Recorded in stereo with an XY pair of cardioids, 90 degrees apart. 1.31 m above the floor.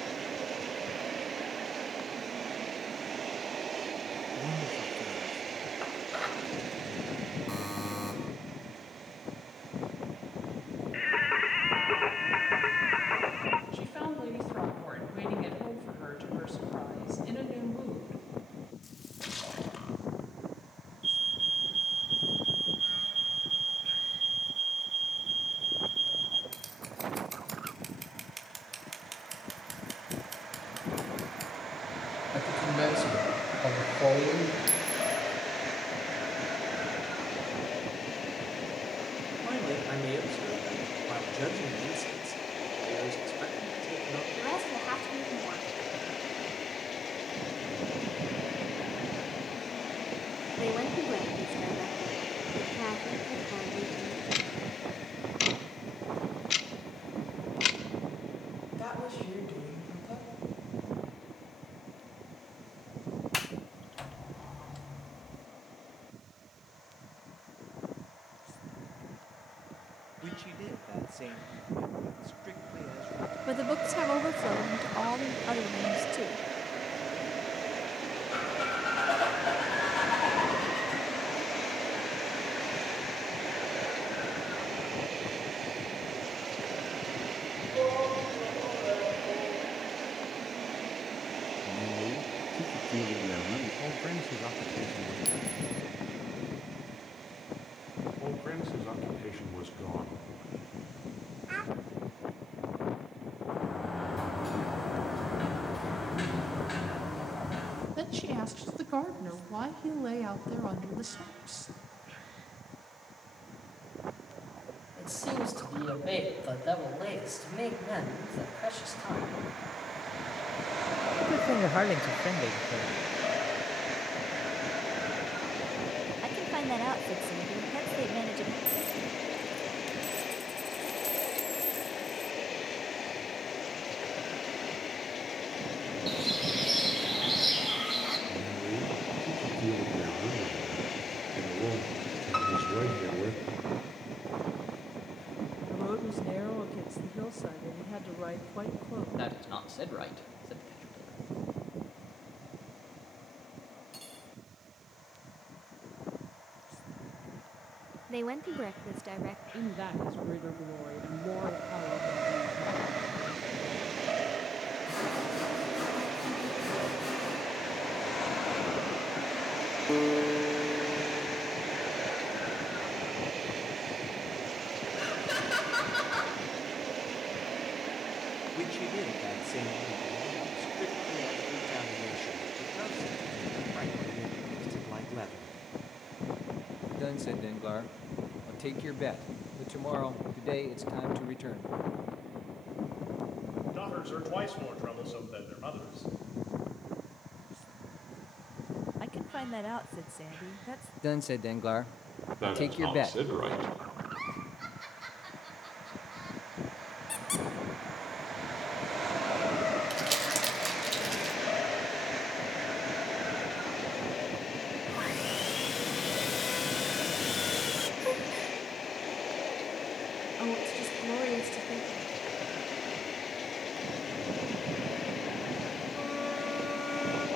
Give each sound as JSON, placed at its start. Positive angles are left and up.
{"t": 4.4, "sound": "a man speaking", "azimuth_deg": -55, "distance_m": 0.7}
{"t": 5.8, "sound": "dishes clattering", "azimuth_deg": -5, "distance_m": 4.5}
{"t": 7.5, "sound": "a buzzer", "azimuth_deg": 0, "distance_m": 6.5}
{"t": 10.9, "sound": "singing", "azimuth_deg": 40, "distance_m": 1.0}
{"t": 13.7, "sound": "a woman speaking", "azimuth_deg": 20, "distance_m": 9.5}
{"t": 18.8, "sound": "a splash", "azimuth_deg": 40, "distance_m": 3.0}
{"t": 21.0, "sound": "a fire alarm", "azimuth_deg": -45, "distance_m": 3.5}
{"t": 26.5, "sound": "scissors", "azimuth_deg": -40, "distance_m": 3.0}
{"t": 32.3, "sound": "a man speaking", "azimuth_deg": 15, "distance_m": 8.0}
{"t": 34.7, "sound": "a clink", "azimuth_deg": -15, "distance_m": 2.5}
{"t": 39.5, "sound": "a man speaking", "azimuth_deg": -5, "distance_m": 4.5}
{"t": 44.4, "sound": "a woman speaking", "azimuth_deg": 40, "distance_m": 3.0}
{"t": 50.6, "sound": "a woman speaking", "azimuth_deg": 45, "distance_m": 3.0}
{"t": 54.3, "sound": "ticking", "azimuth_deg": 65, "distance_m": 1.2}
{"t": 58.8, "sound": "a woman speaking", "azimuth_deg": 55, "distance_m": 7.0}
{"t": 63.3, "sound": "a sliding door", "azimuth_deg": 35, "distance_m": 0.6}
{"t": 70.2, "sound": "a man speaking", "azimuth_deg": -50, "distance_m": 1.5}
{"t": 73.5, "sound": "a woman speaking", "azimuth_deg": -20, "distance_m": 0.6}
{"t": 78.3, "sound": "a squeak", "azimuth_deg": 65, "distance_m": 7.0}
{"t": 87.7, "sound": "a shout", "azimuth_deg": -50, "distance_m": 5.0}
{"t": 91.7, "sound": "a man speaking", "azimuth_deg": -5, "distance_m": 2.5}
{"t": 93.8, "sound": "a man speaking", "azimuth_deg": 25, "distance_m": 1.0}
{"t": 95.2, "sound": "a clink", "azimuth_deg": 5, "distance_m": 0.5}
{"t": 98.2, "sound": "a man speaking", "azimuth_deg": 35, "distance_m": 4.5}
{"t": 101.5, "sound": "a child speaking", "azimuth_deg": -40, "distance_m": 1.3}
{"t": 103.5, "sound": "a sliding door", "azimuth_deg": 25, "distance_m": 9.0}
{"t": 108.0, "sound": "a woman speaking", "azimuth_deg": -40, "distance_m": 2.5}
{"t": 115.0, "sound": "a man speaking", "azimuth_deg": 10, "distance_m": 8.5}
{"t": 121.2, "sound": "a man speaking", "azimuth_deg": 35, "distance_m": 0.7}
{"t": 126.2, "sound": "a woman speaking", "azimuth_deg": -30, "distance_m": 1.4}
{"t": 128.7, "sound": "a dropped coin", "azimuth_deg": 25, "distance_m": 2.5}
{"t": 136.1, "sound": "a bird", "azimuth_deg": -5, "distance_m": 7.5}
{"t": 138.3, "sound": "a man speaking", "azimuth_deg": -20, "distance_m": 3.5}
{"t": 142.3, "sound": "a piano", "azimuth_deg": 15, "distance_m": 4.0}
{"t": 145.7, "sound": "a woman speaking", "azimuth_deg": 25, "distance_m": 2.0}
{"t": 149.2, "sound": "a man speaking", "azimuth_deg": 65, "distance_m": 3.0}
{"t": 153.9, "sound": "cutlery clinking", "azimuth_deg": 0, "distance_m": 6.0}
{"t": 158.1, "sound": "a woman speaking", "azimuth_deg": -25, "distance_m": 0.6}
{"t": 159.5, "sound": "a woman speaking", "azimuth_deg": -60, "distance_m": 1.0}
{"t": 164.9, "sound": "sawing", "azimuth_deg": 45, "distance_m": 7.5}
{"t": 169.9, "sound": "a guitar", "azimuth_deg": 5, "distance_m": 1.8}
{"t": 174.9, "sound": "laughter", "azimuth_deg": 20, "distance_m": 6.5}
{"t": 178.6, "sound": "a man speaking", "azimuth_deg": 10, "distance_m": 2.5}
{"t": 187.0, "sound": "a man speaking", "azimuth_deg": 55, "distance_m": 1.1}
{"t": 193.8, "sound": "a man speaking", "azimuth_deg": 45, "distance_m": 5.5}
{"t": 199.0, "sound": "a woman speaking", "azimuth_deg": 0, "distance_m": 0.9}
{"t": 201.0, "sound": "a man speaking", "azimuth_deg": 65, "distance_m": 0.5}
{"t": 202.4, "sound": "a man speaking", "azimuth_deg": -55, "distance_m": 4.0}
{"t": 204.1, "sound": "a giggle", "azimuth_deg": -20, "distance_m": 5.5}
{"t": 207.1, "sound": "a squeak", "azimuth_deg": 40, "distance_m": 1.8}
{"t": 209.9, "sound": "crumpling", "azimuth_deg": -40, "distance_m": 5.0}
{"t": 214.9, "sound": "sawing", "azimuth_deg": 45, "distance_m": 0.8}
{"t": 218.0, "sound": "a gasp", "azimuth_deg": 25, "distance_m": 3.0}
{"t": 220.4, "sound": "a woman speaking", "azimuth_deg": 55, "distance_m": 3.0}
{"t": 225.9, "sound": "a flute", "azimuth_deg": 20, "distance_m": 4.0}